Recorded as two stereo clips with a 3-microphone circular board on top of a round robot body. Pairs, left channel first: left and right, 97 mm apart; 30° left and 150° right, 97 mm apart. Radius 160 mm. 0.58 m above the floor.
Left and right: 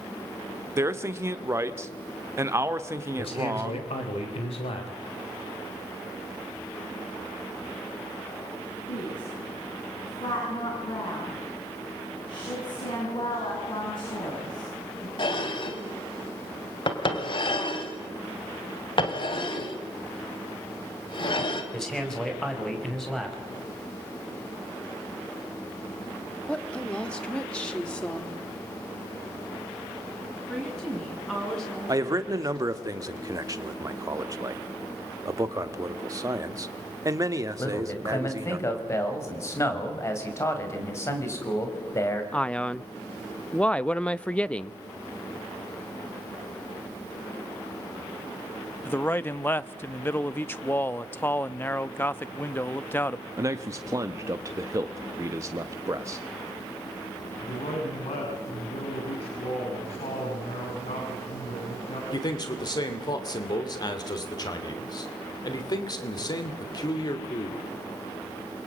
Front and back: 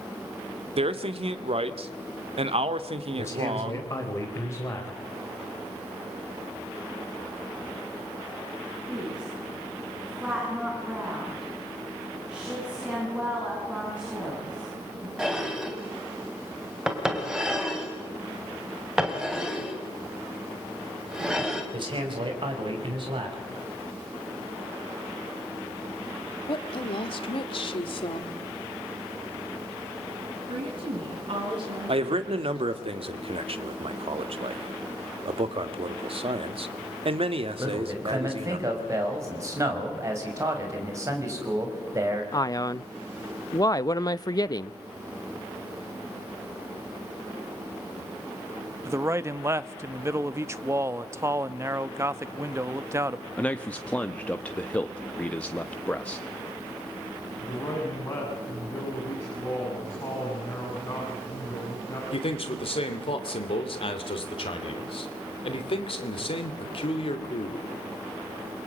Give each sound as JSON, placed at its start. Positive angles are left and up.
{"t": 0.8, "sound": "a man speaking", "azimuth_deg": -150, "distance_m": 1.8}
{"t": 3.2, "sound": "a man speaking", "azimuth_deg": 90, "distance_m": 3.5}
{"t": 8.9, "sound": "a woman speaking", "azimuth_deg": 130, "distance_m": 8.0}
{"t": 15.2, "sound": "dishes clattering", "azimuth_deg": 125, "distance_m": 3.0}
{"t": 21.7, "sound": "a man speaking", "azimuth_deg": 175, "distance_m": 5.5}
{"t": 26.5, "sound": "a woman speaking", "azimuth_deg": 15, "distance_m": 2.0}
{"t": 30.5, "sound": "a woman speaking", "azimuth_deg": 175, "distance_m": 8.0}
{"t": 31.9, "sound": "a man speaking", "azimuth_deg": -140, "distance_m": 1.8}
{"t": 37.6, "sound": "a man speaking", "azimuth_deg": 150, "distance_m": 5.5}
{"t": 42.3, "sound": "a man speaking", "azimuth_deg": 20, "distance_m": 0.7}
{"t": 48.9, "sound": "a man speaking", "azimuth_deg": 155, "distance_m": 1.0}
{"t": 53.4, "sound": "a man speaking", "azimuth_deg": -45, "distance_m": 1.3}
{"t": 57.4, "sound": "a man speaking", "azimuth_deg": 90, "distance_m": 6.0}
{"t": 62.1, "sound": "a man speaking", "azimuth_deg": 45, "distance_m": 3.5}